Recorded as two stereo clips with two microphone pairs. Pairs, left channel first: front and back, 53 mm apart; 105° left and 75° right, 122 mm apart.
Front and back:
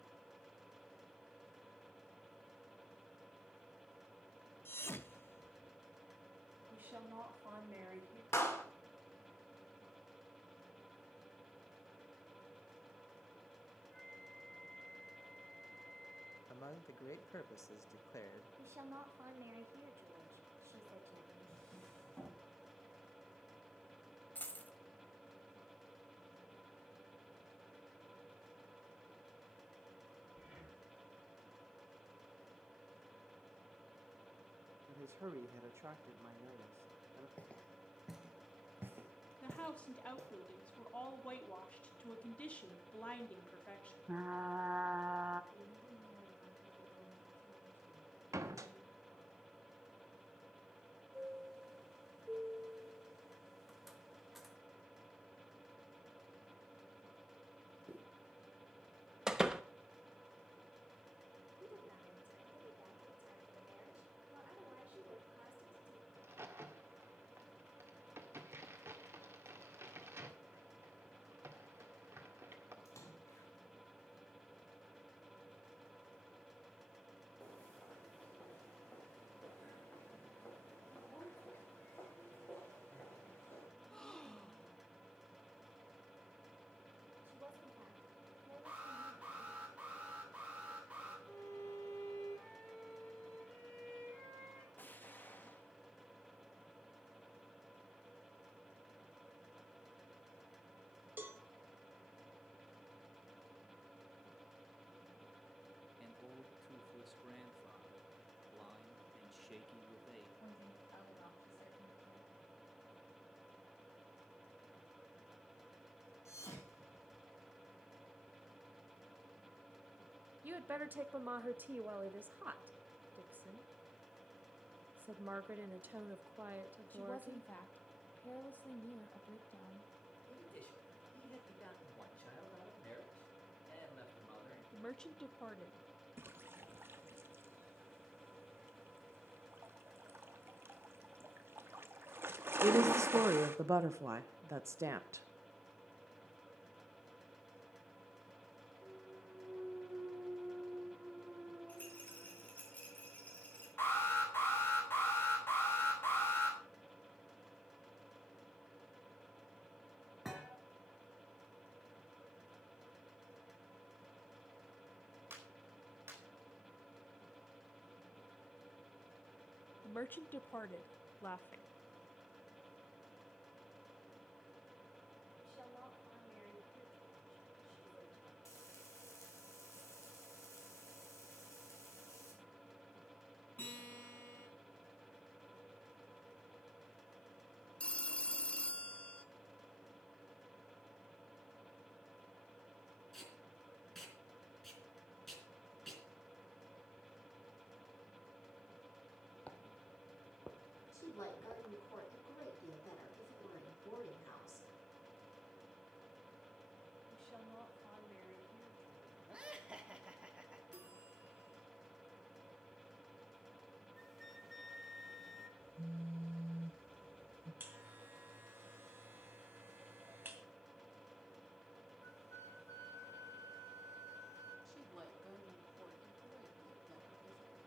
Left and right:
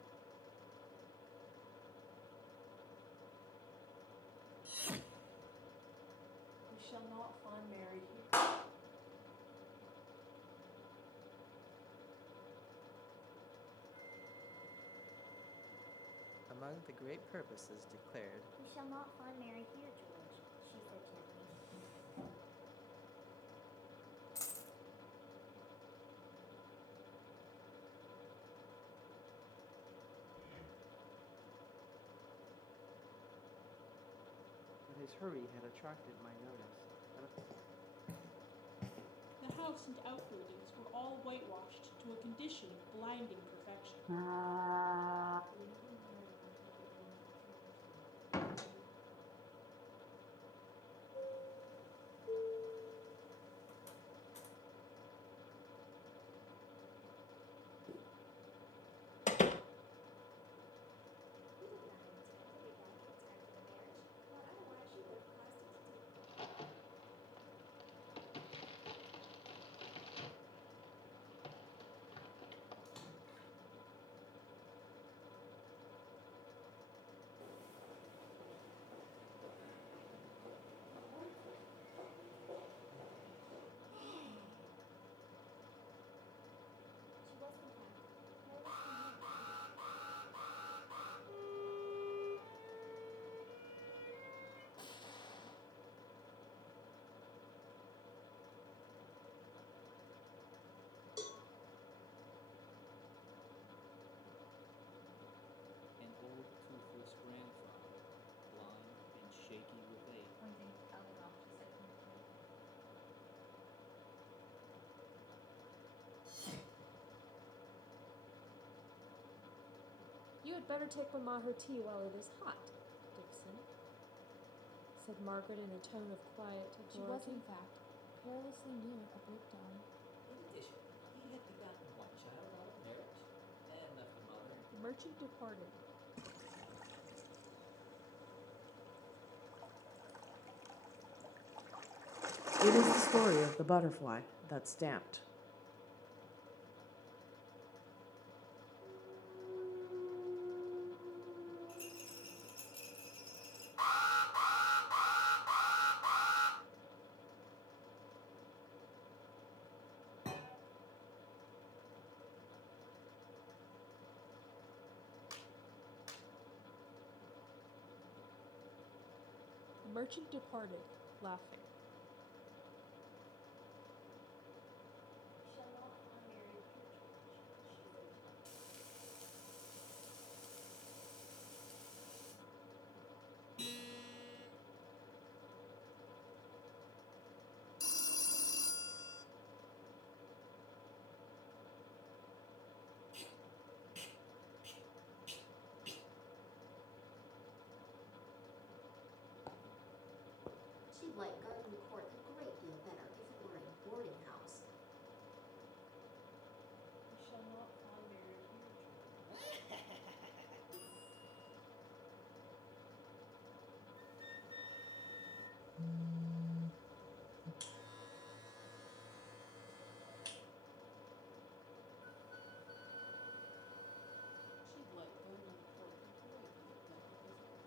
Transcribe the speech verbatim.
We shall not find Mary here. Among the great purposes declared, we shall not find Mary here, George, she said gently. But his hurry had attracted my notice. The house and outbuildings were all whitewashed to a condition of blinding perfection. Uh... Toothless grandfather, blind and shaky with age. You had better take Mamma her tea while it is hot, Dixon, said Margaret in a tone of quiet authority. She was, in fact, perilously near a breakdown. In addition, he had begotten one child out of marriage and left a mother. The merchant departed. It is the story of the butterfly that stamped. The merchant departed, laughing. She'd like Garden Court a great deal better if it were a boarding house. We shall not find Mary here. She'd like Garden Court a great deal better if it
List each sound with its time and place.
4.7 s a thud: 5° right, 0.6 m
6.7 s a woman speaking: 125° right, 3 m
8.3 s a clap: 30° left, 2.5 m
13.9 s a flute: 65° left, 2 m
16.5 s a man speaking: 15° left, 0.7 m
18.6 s a woman speaking: 150° right, 2 m
21.5 s a drawer: 75° right, 5 m
24.4 s a dropped coin: 50° left, 1.3 m
30.4 s breathing: 105° right, 3.5 m
34.9 s a man speaking: 160° right, 1.1 m
37.4 s footsteps: 40° right, 1.3 m; by 40.3 s 165° left, 2.5 m
39.4 s a woman speaking: 65° left, 2.0 m
44.1 s frying: 120° right, 0.8 m
45.5 s a woman speaking: 50° right, 8.5 m
48.3 s a door slam: 165° left, 1.1 m
51.1 s a chime: 90° left, 1.6 m
57.9 s a zipper: 125° right, 3 m
59.3 s a door slam: 100° left, 0.9 m
61.6 s a woman speaking: 115° right, 5 m
66.2 s a crack: 140° left, 1.7 m
72.8 s a splash: 20° left, 2.5 m
77.4 s footsteps: 65° right, 5 m; by 83.7 s 45° right, 7.5 m
83.8 s a gasp: 80° right, 1.1 m
87.2 s a woman speaking: 120° right, 4.5 m
88.7 s an alarm: 115° right, 4 m
91.3 s a violin: 65° right, 5.5 m
94.8 s an explosion: 55° left, 1.1 m
101.2 s a cowbell: 130° right, 1.7 m
106.0 s a man speaking: 90° left, 1.3 m
110.4 s a woman speaking: 20° left, 7.5 m
116.2 s a thud: 25° right, 4.5 m
120.4 s a woman speaking: 125° right, 0.9 m
126.9 s a woman speaking: 55° left, 1.2 m
130.3 s a man speaking: 65° left, 3 m
134.7 s a woman speaking: 70° right, 0.5 m
136.2 s a splash: 140° right, 0.9 m
142.6 s a woman speaking: 165° left, 0.7 m
148.8 s a clunk: 130° right, 1.0 m
151.7 s a rattle: 60° left, 4.5 m
153.8 s an alarm: 40° left, 5 m
160.2 s a thud: 95° right, 3 m
165.3 s a clap: 135° right, 4 m
169.8 s a woman speaking: 40° right, 0.5 m
175.4 s a woman speaking: 85° left, 4 m
178.4 s frying: 20° left, 4 m
183.6 s a guitar: 50° right, 8 m
187.8 s a phone ringing: 60° left, 0.5 m
193.1 s tape being pulled: 85° right, 4 m
199.5 s footsteps: 50° left, 1.4 m; by 201.7 s 90° right, 1.8 m
200.9 s a woman speaking: 10° left, 6.5 m
207.1 s a woman speaking: 80° left, 3.5 m
209.3 s laughter: 110° right, 2 m
210.7 s a bell: 135° right, 3 m
214.0 s a flute: 90° left, 1.5 m
215.6 s a phone buzzing: 135° right, 4.5 m
217.6 s a buzzer: 130° right, 2 m
222.0 s a flute: 25° right, 3 m
224.7 s a woman speaking: 85° left, 2.5 m